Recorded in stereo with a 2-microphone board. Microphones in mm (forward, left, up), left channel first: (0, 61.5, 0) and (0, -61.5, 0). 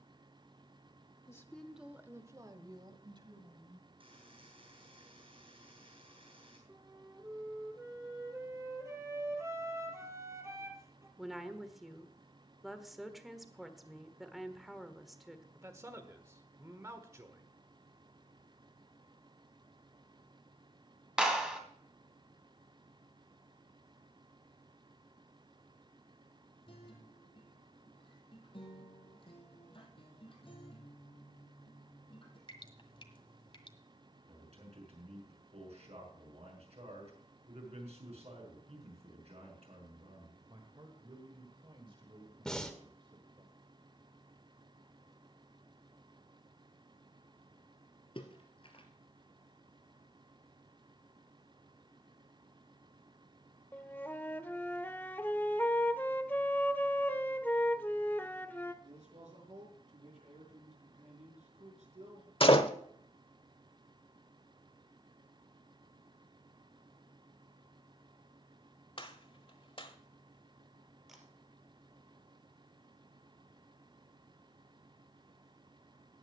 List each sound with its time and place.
1.3 s a woman speaking: 25° left (ahead or behind), 0.8 m; by 3.9 s 40° right (ahead or behind), 2.5 m
4.0 s a buzzer: 45° right (ahead or behind), 6.5 m
6.7 s a flute: 25° right (ahead or behind), 2.5 m
11.2 s a woman speaking: centre (ahead or behind), 1.4 m
15.5 s a man speaking: 25° right (ahead or behind), 1.4 m
21.2 s a clap: 5° right (ahead or behind), 2.5 m
26.7 s a guitar: 45° left (ahead or behind), 3 m
32.5 s dripping: 45° left (ahead or behind), 1.7 m
34.3 s a man speaking: 55° right (ahead or behind), 6 m
40.5 s a man speaking: 40° right (ahead or behind), 1.9 m
42.5 s breathing: 5° left (ahead or behind), 1.6 m
48.1 s a splash: 45° left (ahead or behind), 2.5 m
53.7 s a flute: 15° left (ahead or behind), 0.8 m
58.8 s a man speaking: 70° right (ahead or behind), 5 m
62.4 s a door slam: 50° left (ahead or behind), 1.0 m
69.0 s a gunshot: 45° left (ahead or behind), 1.3 m
71.1 s a camera shutter: centre (ahead or behind), 3.5 m